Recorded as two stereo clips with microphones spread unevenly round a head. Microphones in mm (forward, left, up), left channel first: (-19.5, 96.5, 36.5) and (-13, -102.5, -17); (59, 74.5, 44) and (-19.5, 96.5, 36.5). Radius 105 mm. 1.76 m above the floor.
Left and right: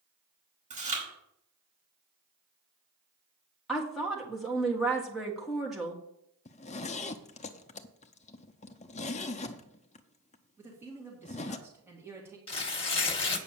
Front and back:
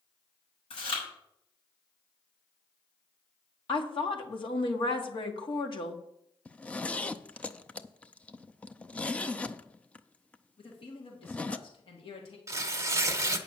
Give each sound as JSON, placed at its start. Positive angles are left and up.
{"t": 0.7, "sound": "chewing", "azimuth_deg": -25, "distance_m": 4.0}
{"t": 3.7, "sound": "a woman speaking", "azimuth_deg": 5, "distance_m": 1.7}
{"t": 6.5, "sound": "a zipper", "azimuth_deg": 55, "distance_m": 0.6}
{"t": 10.6, "sound": "a man speaking", "azimuth_deg": -5, "distance_m": 2.0}
{"t": 12.5, "sound": "tearing paper", "azimuth_deg": 120, "distance_m": 1.1}